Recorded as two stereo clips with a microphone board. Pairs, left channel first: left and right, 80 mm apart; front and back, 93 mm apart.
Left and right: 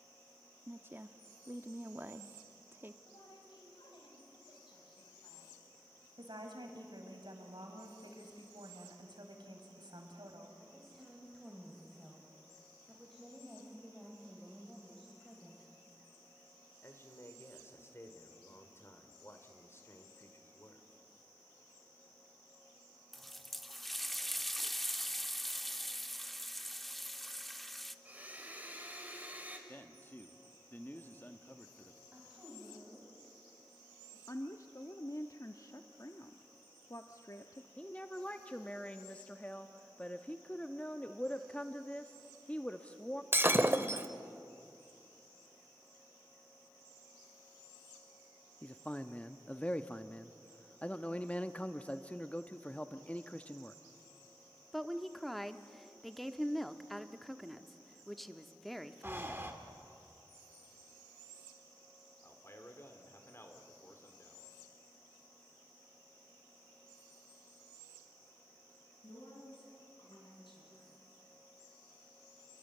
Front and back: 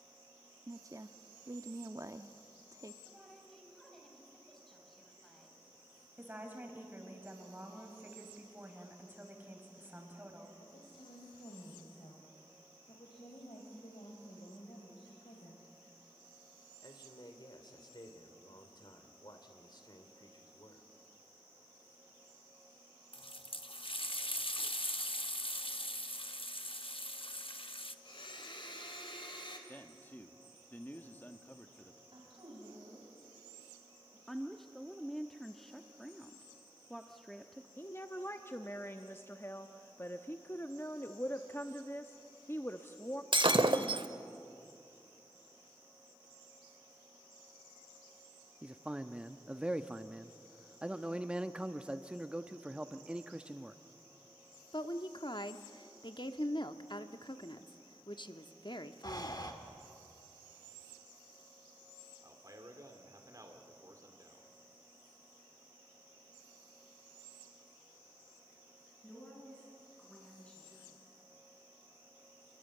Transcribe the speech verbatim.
Nadja, lead me away. Take. His eyes ran eagerly down the long row of figures before him until they came to the sum total. As you may guess, I stayed there a long time, watching these strange creatures work. Then, too, the news is uncovered for the... On which the little man turned sharp round, walked straight up to... He never liked your marrying, Mister Hale, but if he could have known it would have come to this, he would have sworn... He's a fine man, a very fine man. I don't know any man in Congress I'd sooner go to for help in any Christian work. But when he cried, they gave him milk out of the coconuts, which he was very fond of. I'll fire a gun in half an hour before sundown. Nora's grandchildren.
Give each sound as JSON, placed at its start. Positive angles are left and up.
{"t": 0.7, "sound": "a woman speaking", "azimuth_deg": -145, "distance_m": 0.7}
{"t": 3.0, "sound": "a woman speaking", "azimuth_deg": 85, "distance_m": 4.0}
{"t": 6.2, "sound": "a woman speaking", "azimuth_deg": -110, "distance_m": 3.0}
{"t": 10.6, "sound": "a woman speaking", "azimuth_deg": 5, "distance_m": 2.5}
{"t": 16.8, "sound": "a man speaking", "azimuth_deg": 35, "distance_m": 2.5}
{"t": 23.1, "sound": "a running tap", "azimuth_deg": 0, "distance_m": 0.7}
{"t": 28.1, "sound": "a blender", "azimuth_deg": -20, "distance_m": 2.5}
{"t": 29.7, "sound": "a man speaking", "azimuth_deg": 50, "distance_m": 1.1}
{"t": 32.1, "sound": "a woman speaking", "azimuth_deg": -165, "distance_m": 4.0}
{"t": 34.3, "sound": "a woman speaking", "azimuth_deg": 85, "distance_m": 0.7}
{"t": 37.8, "sound": "a woman speaking", "azimuth_deg": 35, "distance_m": 0.7}
{"t": 43.3, "sound": "breaking glass", "azimuth_deg": -155, "distance_m": 0.9}
{"t": 48.6, "sound": "a man speaking", "azimuth_deg": 125, "distance_m": 0.6}
{"t": 54.7, "sound": "a woman speaking", "azimuth_deg": 0, "distance_m": 0.9}
{"t": 59.0, "sound": "breathing", "azimuth_deg": -35, "distance_m": 2.0}
{"t": 62.2, "sound": "a man speaking", "azimuth_deg": 140, "distance_m": 2.0}
{"t": 69.0, "sound": "a woman speaking", "azimuth_deg": 80, "distance_m": 6.0}